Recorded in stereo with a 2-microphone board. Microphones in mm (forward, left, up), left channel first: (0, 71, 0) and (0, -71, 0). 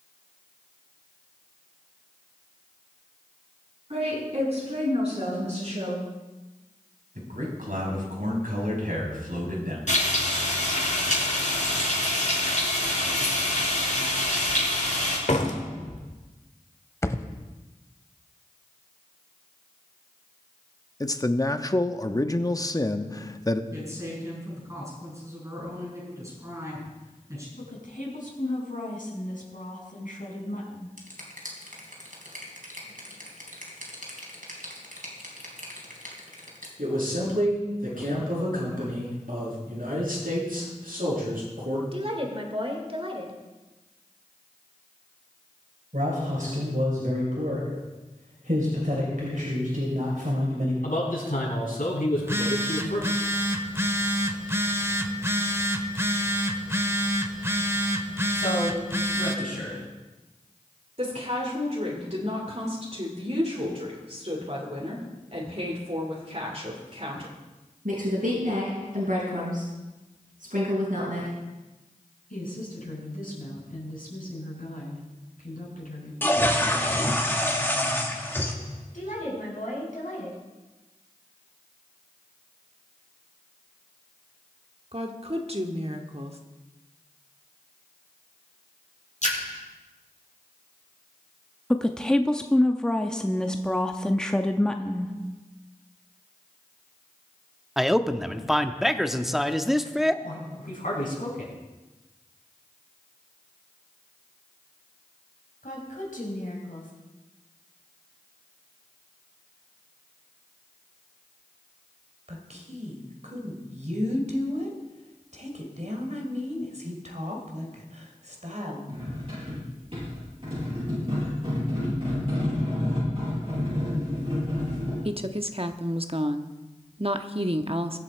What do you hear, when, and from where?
3.9 s a woman speaking: 45° right (ahead or behind), 6 m; by 6.0 s 50° right (ahead or behind), 8 m
7.2 s a man speaking: 75° right (ahead or behind), 4.5 m
9.9 s frying: 60° left (ahead or behind), 5 m
15.3 s a door slam: 55° left (ahead or behind), 1.4 m
17.0 s a thud: 20° left (ahead or behind), 0.8 m
21.0 s a man speaking: 25° left (ahead or behind), 0.7 m
23.7 s a woman speaking: 25° right (ahead or behind), 7 m
27.6 s a woman speaking: 70° left (ahead or behind), 5 m
31.0 s a finger snap: 75° right (ahead or behind), 3 m
36.8 s a man speaking: 80° right, 7 m
41.9 s a woman speaking: 40° right (ahead or behind), 2 m
45.9 s a man speaking: 70° right (ahead or behind), 3.5 m
50.8 s a man speaking: 75° left (ahead or behind), 5.5 m
52.1 s a phone buzzing: 20° right (ahead or behind), 0.9 m
58.4 s a man speaking: 80° left, 3.5 m
61.0 s a woman speaking: 50° right (ahead or behind), 2.5 m
67.8 s a woman speaking: 85° right, 4.5 m
72.3 s a woman speaking: 75° left (ahead or behind), 6.5 m
76.2 s a toilet flushing: 15° left (ahead or behind), 1.3 m
78.9 s a woman speaking: 65° left (ahead or behind), 5 m
84.9 s a woman speaking: 45° right (ahead or behind), 1.2 m
89.2 s a splash: 55° left (ahead or behind), 5 m
91.7 s a woman speaking: 5° left (ahead or behind), 0.7 m
97.8 s a man speaking: centre (ahead or behind), 0.7 m
100.2 s a man speaking: 75° left (ahead or behind), 5.5 m
105.6 s a woman speaking: 70° left (ahead or behind), 4.5 m
112.3 s a woman speaking: 55° right (ahead or behind), 2.5 m
118.9 s cutlery clinking: 40° right (ahead or behind), 8 m
125.0 s a woman speaking: 45° right (ahead or behind), 0.7 m